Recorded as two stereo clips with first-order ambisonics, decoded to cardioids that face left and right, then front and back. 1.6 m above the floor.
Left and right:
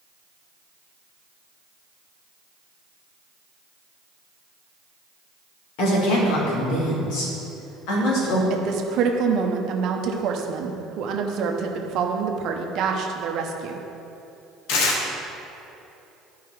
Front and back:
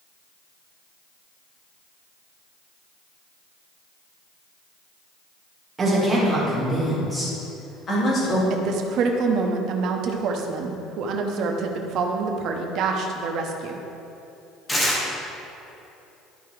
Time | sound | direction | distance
5.8 | a woman speaking | 110° left | 2 m
8.5 | a woman speaking | 135° right | 0.8 m
14.7 | tearing paper | 85° left | 1.2 m